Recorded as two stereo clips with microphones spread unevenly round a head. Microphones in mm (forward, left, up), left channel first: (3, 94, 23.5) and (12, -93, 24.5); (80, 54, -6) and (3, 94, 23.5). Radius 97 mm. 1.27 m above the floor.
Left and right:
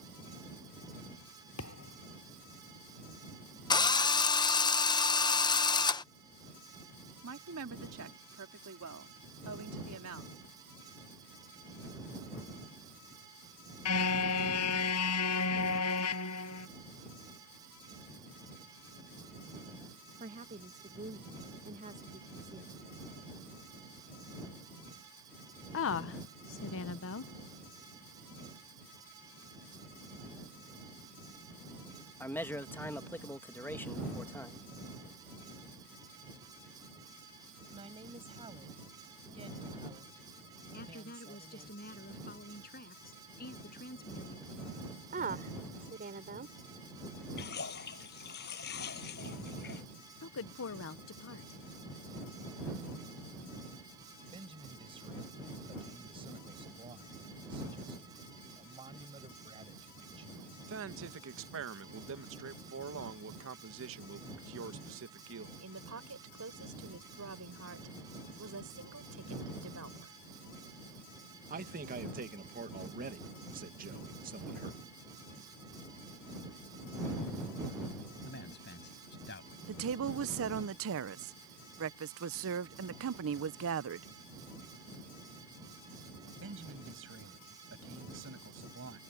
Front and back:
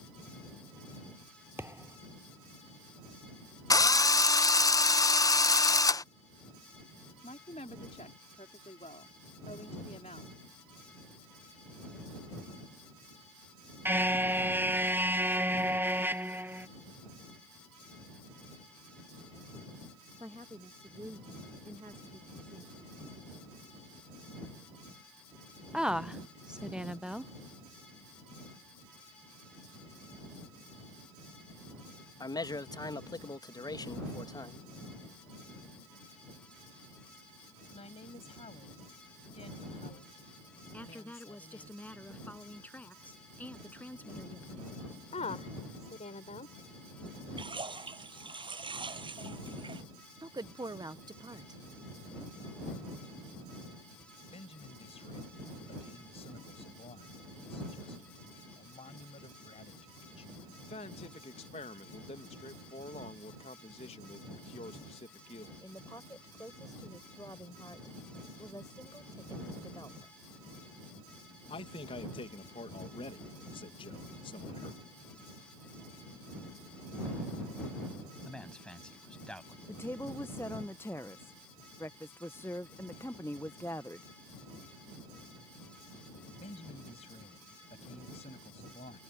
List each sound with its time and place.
1.6 s a thud: 105° left
3.7 s a drill: 20° left
7.2 s a woman speaking: 80° right
13.8 s a car horn: 85° left
20.2 s a woman speaking: 140° right
25.7 s a woman speaking: 70° left
32.2 s a man speaking: 15° left
37.7 s a woman speaking: 25° right
40.7 s a woman speaking: 45° left
45.1 s a woman speaking: 40° right
47.4 s a splash: 135° left
50.2 s a woman speaking: 100° left
54.3 s a man speaking: 25° right
60.7 s a man speaking: 65° right
65.6 s a woman speaking: 105° right
71.5 s a man speaking: 40° right
78.2 s a man speaking: 55° left
79.7 s a woman speaking: 95° right
86.4 s a man speaking: 60° right